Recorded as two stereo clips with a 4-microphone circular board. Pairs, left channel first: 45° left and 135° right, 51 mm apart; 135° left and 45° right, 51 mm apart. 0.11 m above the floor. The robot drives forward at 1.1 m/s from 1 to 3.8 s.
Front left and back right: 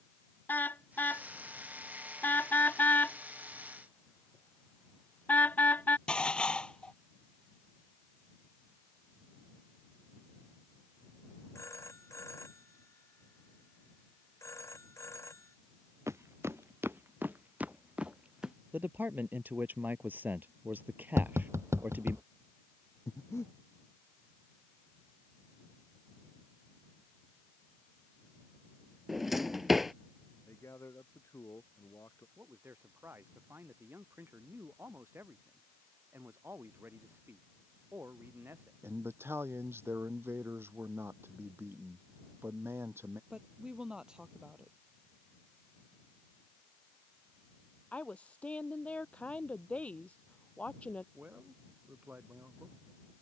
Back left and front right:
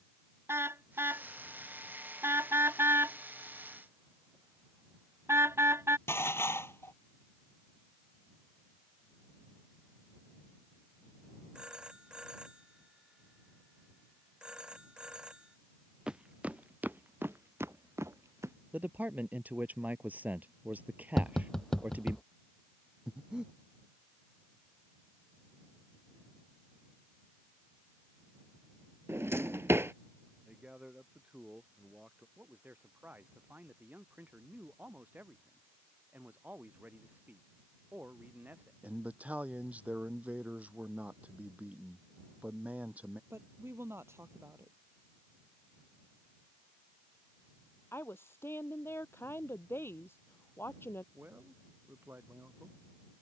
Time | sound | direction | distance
0.5 | a car horn | 5° right | ?
6.1 | dishes clattering | 115° left | ?
11.6 | a phone ringing | 30° left | ?
16.1 | footsteps | 115° right | ?
18.7 | a man speaking | 90° right | ?
21.2 | tapping | 140° right | ?
23.1 | breathing | 30° left | ?
29.1 | a drawer | 50° right | ?
30.4 | a man speaking | 25° left | ?
32.4 | a man speaking | 95° right | ?
38.8 | a man speaking | 100° right | ?
43.3 | a woman speaking | 60° right | ?
47.9 | a woman speaking | 110° left | ?
51.1 | a man speaking | 80° right | ?